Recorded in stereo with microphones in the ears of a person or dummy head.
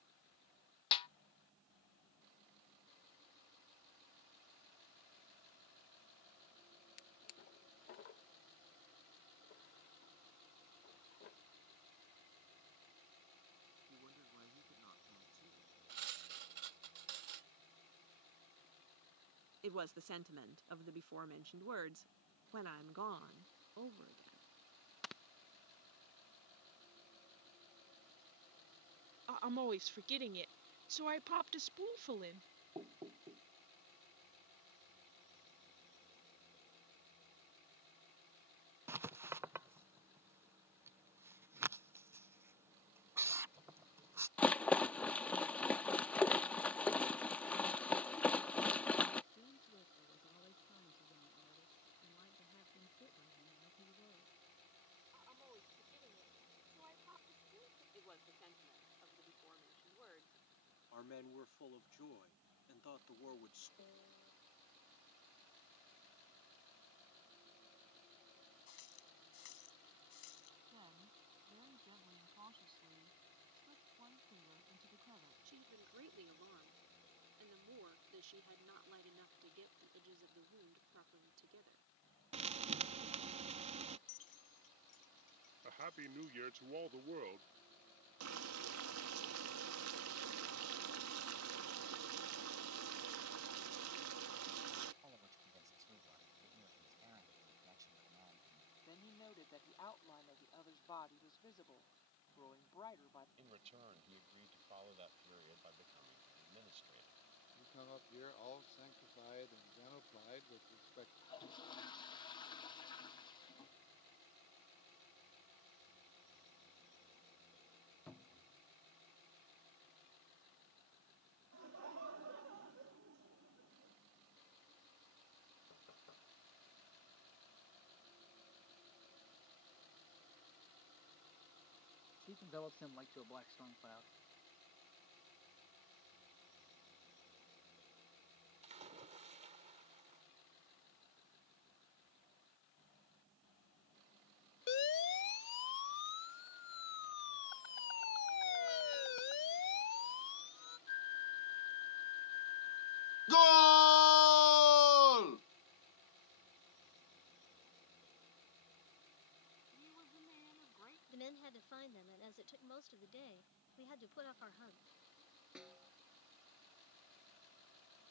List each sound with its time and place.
0.9 s a snare drum: 30° left (ahead or behind)
7.0 s a drawer: 50° left (ahead or behind)
13.9 s a man speaking: 65° right (ahead or behind)
15.9 s cutlery clinking: 50° right (ahead or behind)
19.6 s a woman speaking: 75° right (ahead or behind)
25.0 s snoring: centre (ahead or behind)
29.3 s a woman speaking: 40° right (ahead or behind)
32.8 s knocking: 25° right (ahead or behind)
38.9 s writing: 15° right (ahead or behind)
44.4 s a rattle: 10° left (ahead or behind)
49.3 s a woman speaking: 20° left (ahead or behind)
55.1 s a woman speaking: 10° right (ahead or behind)
57.9 s a woman speaking: centre (ahead or behind)
60.9 s a man speaking: 65° left (ahead or behind)
63.8 s a piano: 65° left (ahead or behind)
68.7 s a running tap: 55° left (ahead or behind)
70.7 s a woman speaking: 25° right (ahead or behind)
75.5 s a woman speaking: 75° right (ahead or behind)
82.3 s a thud: 30° right (ahead or behind)
84.1 s keys jangling: 35° left (ahead or behind)
85.6 s a man speaking: 40° right (ahead or behind)
88.2 s boiling: 85° right
95.0 s a man speaking: 20° right (ahead or behind)
98.9 s a woman speaking: 20° left (ahead or behind)
103.4 s a man speaking: 30° right (ahead or behind)
107.5 s a man speaking: 40° left (ahead or behind)
111.2 s a toilet flushing: 20° left (ahead or behind)
118.1 s a cupboard door: 5° left (ahead or behind)
121.5 s laughter: 70° right (ahead or behind)
125.7 s knocking: 75° left (ahead or behind)
132.2 s a man speaking: 5° left (ahead or behind)
138.6 s a splash: 35° right (ahead or behind)
144.7 s a siren: 70° left (ahead or behind)
150.9 s a flute: 35° left (ahead or behind)
153.3 s a shout: 75° left (ahead or behind)
159.7 s a woman speaking: 10° left (ahead or behind)
161.1 s a woman speaking: 70° left (ahead or behind)
165.6 s a snare drum: 5° right (ahead or behind)